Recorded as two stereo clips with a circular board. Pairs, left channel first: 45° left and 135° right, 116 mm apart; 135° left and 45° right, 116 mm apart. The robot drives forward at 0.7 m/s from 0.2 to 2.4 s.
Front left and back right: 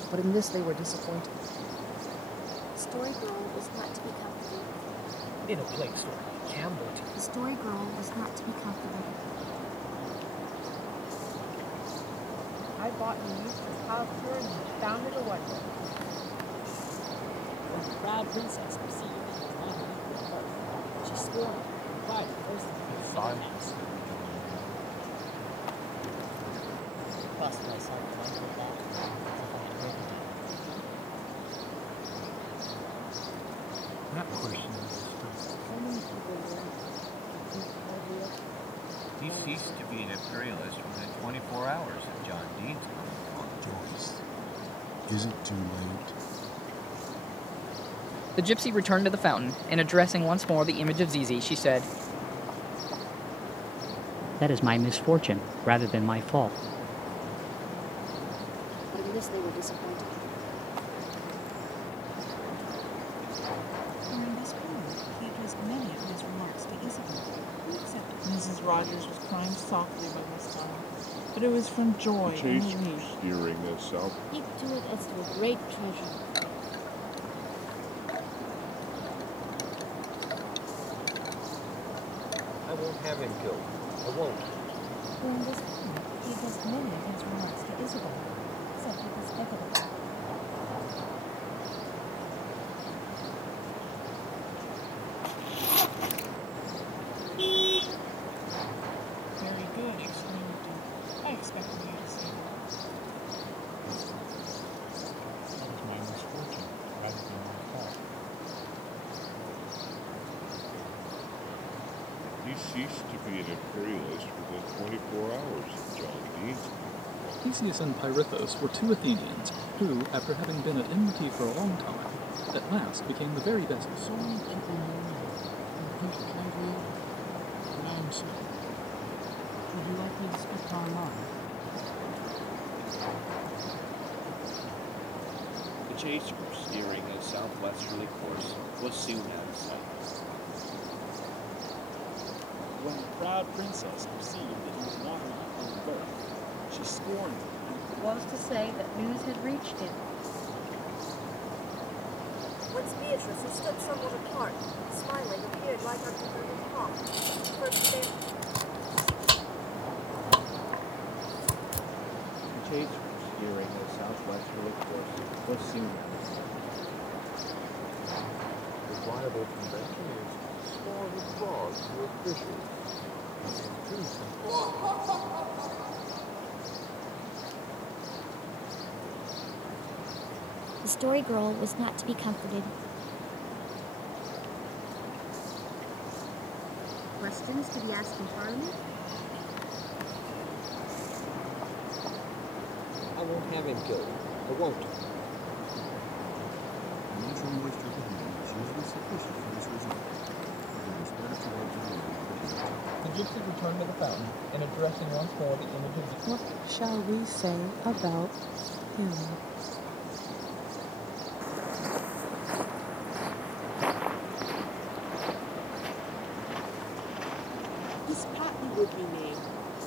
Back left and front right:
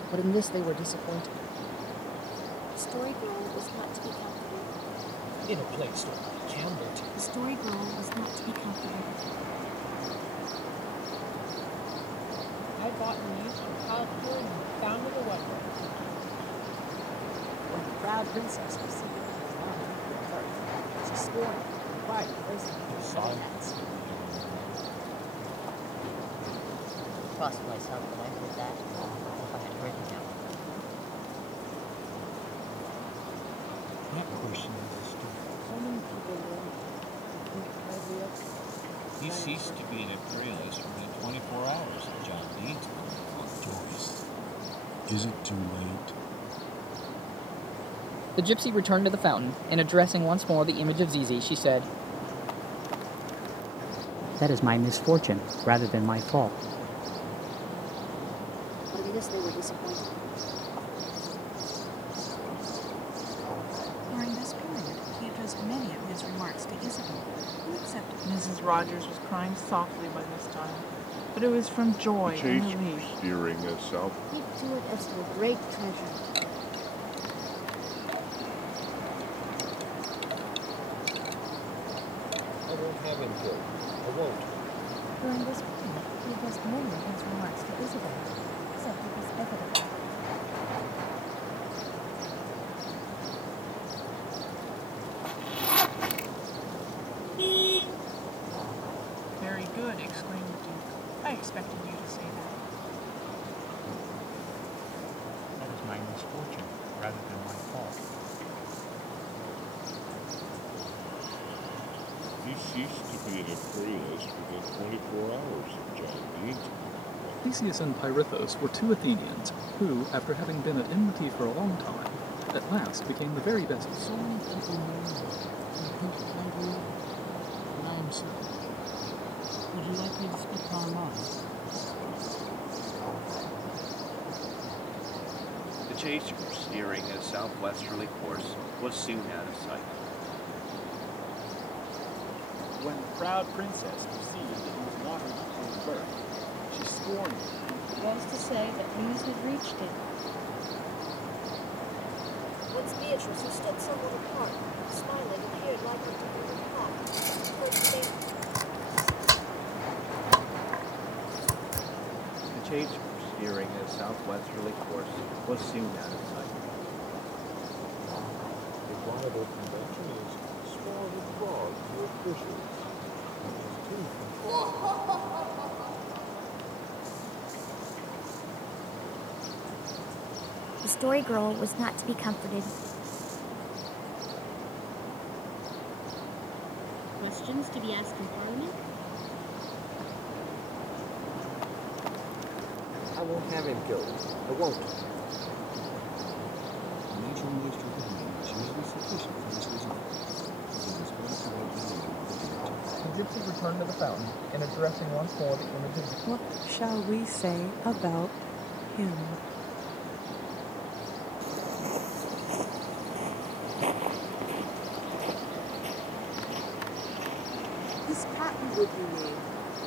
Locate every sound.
0.1 s a man speaking: 175° left
2.7 s a woman speaking: 95° left
5.5 s a man speaking: 60° right
7.2 s a woman speaking: 75° right
12.8 s a woman speaking: 160° left
17.7 s a man speaking: 15° left
22.9 s a man speaking: 30° right
27.4 s a woman speaking: 145° right
34.1 s a man speaking: 120° left
35.6 s a man speaking: 55° left
39.2 s a man speaking: 120° left
43.6 s a man speaking: 95° left
48.4 s a man speaking: 40° right
54.4 s a man speaking: 60° right
58.9 s a man speaking: 80° left
64.1 s a woman speaking: 45° left
68.2 s a woman speaking: 35° left
72.3 s a man speaking: 150° right
74.3 s a woman speaking: 15° left
76.3 s a chime: 10° right
82.7 s a man speaking: 55° right
85.2 s a woman speaking: 75° left
89.8 s a snare drum: 75° right
95.2 s a zipper: 55° left
97.4 s a car horn: 65° left
99.4 s a woman speaking: 55° left
105.6 s a man speaking: 125° right
112.4 s a man speaking: 50° right
117.4 s a man speaking: 170° right
124.0 s a man speaking: 85° left
129.7 s a man speaking: 5° right
135.9 s a man speaking: 125° right
142.8 s a man speaking: 150° right
147.9 s a woman speaking: 55° right
152.7 s a woman speaking: 115° left
157.1 s a rattle: 80° left
158.4 s chopping: 100° right
162.6 s a man speaking: 40° left
168.9 s a man speaking: 25° right
174.4 s laughter: 95° right
180.8 s a woman speaking: 155° right
187.2 s a woman speaking: 70° right
193.2 s a man speaking: 20° left
197.1 s a man speaking: 20° right
203.0 s a man speaking: 75° left
206.3 s a woman speaking: 165° right
211.4 s footsteps: 65° right; by 218.0 s 50° right
218.1 s a woman speaking: 75° left